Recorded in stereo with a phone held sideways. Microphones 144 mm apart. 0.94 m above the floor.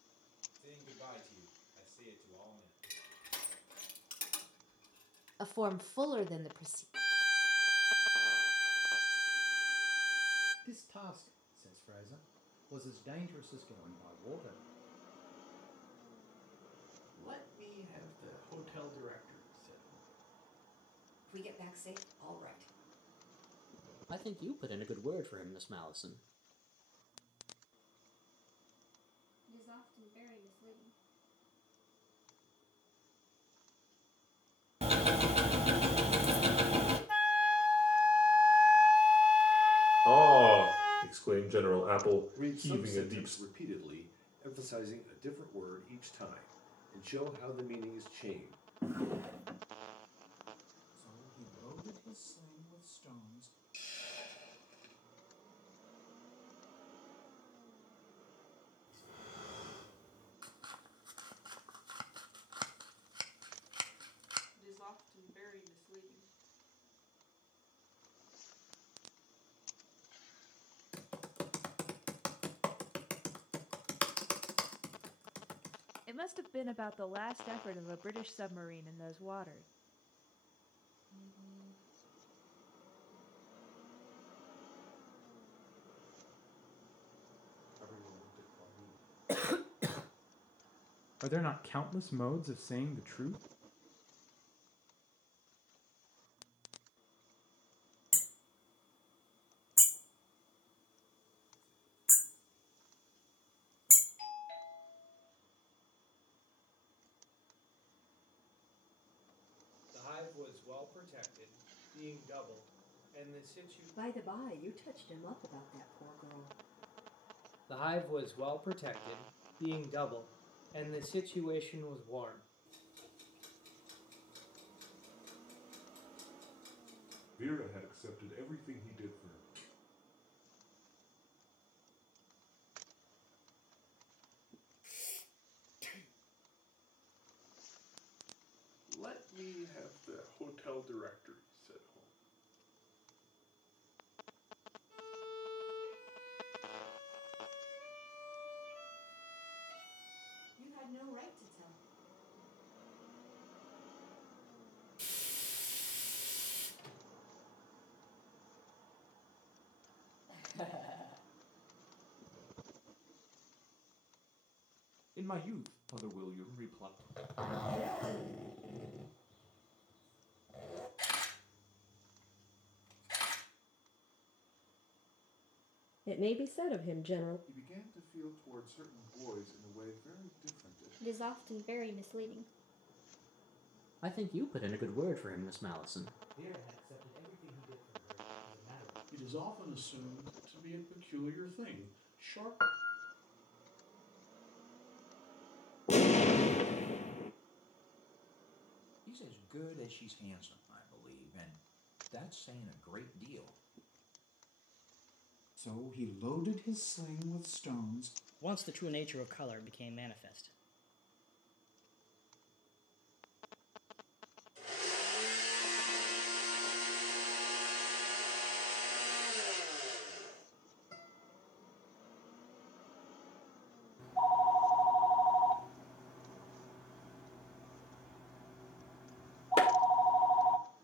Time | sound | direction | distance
0.6 | a man speaking | 80° right | 5.5 m
2.8 | crushing | 70° left (ahead or behind) | 1.8 m
5.4 | a woman speaking | 25° right (ahead or behind) | 0.8 m
6.9 | a violin | 5° right (ahead or behind) | 0.5 m
10.7 | a man speaking | 60° right (ahead or behind) | 1.0 m
17.1 | a man speaking | 65° right (ahead or behind) | 4 m
21.3 | a woman speaking | 75° right (ahead or behind) | 6 m
24.1 | a man speaking | 35° right (ahead or behind) | 0.8 m
29.5 | a woman speaking | 75° right (ahead or behind) | 3 m
34.8 | ticking | 45° right (ahead or behind) | 1.0 m
37.1 | a flute | 5° right (ahead or behind) | 0.6 m
40.0 | a man speaking | 20° right (ahead or behind) | 2.5 m
42.4 | a man speaking | 80° right | 2 m
48.8 | a drawer | 15° right (ahead or behind) | 0.5 m
51.0 | a woman speaking | 35° left (ahead or behind) | 2 m
53.7 | a hiss | 65° left (ahead or behind) | 1.6 m
58.9 | breathing | 80° right | 5.5 m
60.4 | scissors | 30° right (ahead or behind) | 0.6 m
64.6 | a woman speaking | centre (ahead or behind) | 3 m
70.9 | typing on a keyboard | 10° left (ahead or behind) | 0.7 m
76.1 | a woman speaking | 5° right (ahead or behind) | 0.5 m
81.1 | a phone buzzing | 90° right | 4 m
87.8 | a man speaking | 50° right (ahead or behind) | 2.5 m
89.3 | a cough | 15° right (ahead or behind) | 1.0 m
91.2 | a man speaking | 15° left (ahead or behind) | 0.7 m
98.1 | hammering | centre (ahead or behind) | 1.2 m
104.2 | a doorbell | 75° right (ahead or behind) | 4 m
109.9 | a man speaking | 75° right (ahead or behind) | 3 m
114.0 | a woman speaking | 80° left | 1.0 m
117.7 | a man speaking | 35° left (ahead or behind) | 1.1 m
122.7 | ticking | 65° right (ahead or behind) | 5 m
127.4 | a man speaking | 20° right (ahead or behind) | 2 m
129.5 | dripping | 75° right (ahead or behind) | 3.5 m
134.8 | breathing | 65° left (ahead or behind) | 0.7 m
138.9 | a man speaking | 5° left (ahead or behind) | 2.5 m
144.9 | a violin | 70° right (ahead or behind) | 3.5 m
150.6 | a woman speaking | 85° right | 5.5 m
155.0 | frying | 75° right (ahead or behind) | 4 m
156.8 | a microwave | 80° left | 1.9 m
160.3 | laughter | 30° left (ahead or behind) | 1.3 m
165.2 | a man speaking | 30° right (ahead or behind) | 1.2 m
167.0 | a zipper | 5° left (ahead or behind) | 1.6 m
171.0 | a camera shutter | 30° left (ahead or behind) | 3 m
176.1 | a woman speaking | 45° left (ahead or behind) | 0.6 m
177.5 | a man speaking | 20° left (ahead or behind) | 3 m
181.0 | a woman speaking | 50° right (ahead or behind) | 1.1 m
184.0 | a man speaking | 20° right (ahead or behind) | 0.9 m
186.4 | a man speaking | 65° right (ahead or behind) | 4 m
189.1 | a man speaking | 75° right (ahead or behind) | 3.5 m
192.6 | a piano | 25° left (ahead or behind) | 0.5 m
195.9 | an explosion | 50° left (ahead or behind) | 0.6 m
199.1 | a man speaking | 40° left (ahead or behind) | 1.6 m
205.6 | a woman speaking | 60° left (ahead or behind) | 1.7 m
208.4 | a man speaking | 70° left (ahead or behind) | 0.6 m
214.6 | a blender | 60° right (ahead or behind) | 5 m
220.9 | a guitar | 25° left (ahead or behind) | 3 m
224.0 | a phone ringing | centre (ahead or behind) | 1.8 m
229.6 | a clap | 45° left (ahead or behind) | 2.0 m